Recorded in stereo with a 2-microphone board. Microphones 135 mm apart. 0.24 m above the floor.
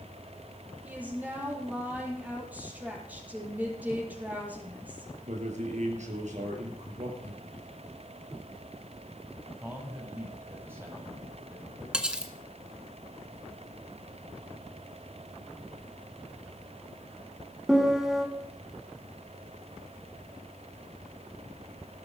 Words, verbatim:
He is now lying outstretched in midday drowsiness. Whether the angels are incorruptible. Calm had beat that sound.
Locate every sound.
0.8 s a woman speaking: 10° right (ahead or behind), 6 m
5.3 s a man speaking: 60° right (ahead or behind), 5 m
9.6 s a man speaking: 15° right (ahead or behind), 6.5 m
11.9 s cutlery clinking: 5° right (ahead or behind), 1.8 m
17.7 s a piano: 5° right (ahead or behind), 2.0 m